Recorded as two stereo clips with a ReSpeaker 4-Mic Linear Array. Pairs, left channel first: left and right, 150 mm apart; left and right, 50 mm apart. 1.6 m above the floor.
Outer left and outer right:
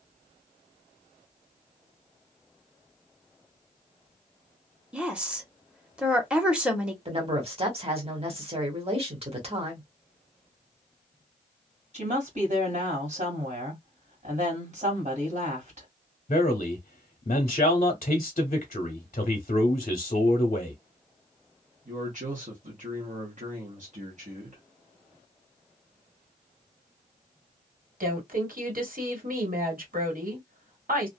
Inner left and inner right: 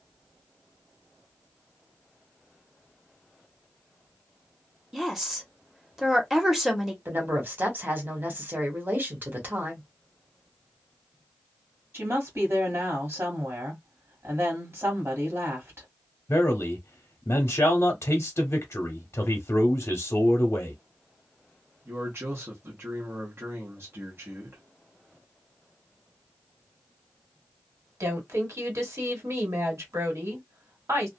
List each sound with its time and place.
4.9 s a woman speaking: 5° right (ahead or behind), 1.0 m
7.0 s a woman speaking: 40° right (ahead or behind), 1.5 m
11.9 s a woman speaking: 60° right (ahead or behind), 1.6 m
16.3 s a man speaking: 55° left (ahead or behind), 0.7 m
21.9 s a man speaking: 55° right (ahead or behind), 1.0 m
28.0 s a woman speaking: 70° right (ahead or behind), 1.4 m